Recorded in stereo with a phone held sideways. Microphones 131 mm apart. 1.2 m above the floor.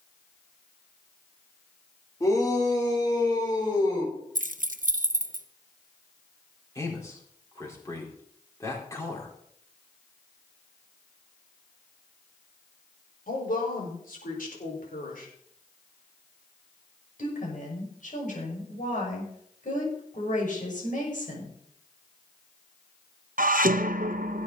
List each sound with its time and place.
2.2 s a shout: 25° left (ahead or behind), 3 m; by 4.1 s 30° left (ahead or behind), 5.5 m
4.3 s keys jangling: 70° right (ahead or behind), 0.6 m
6.8 s a man speaking: 20° left (ahead or behind), 4.5 m
13.3 s a woman speaking: 85° left, 5 m
17.2 s a woman speaking: 70° left (ahead or behind), 6 m
23.4 s dishes clattering: 80° right, 0.8 m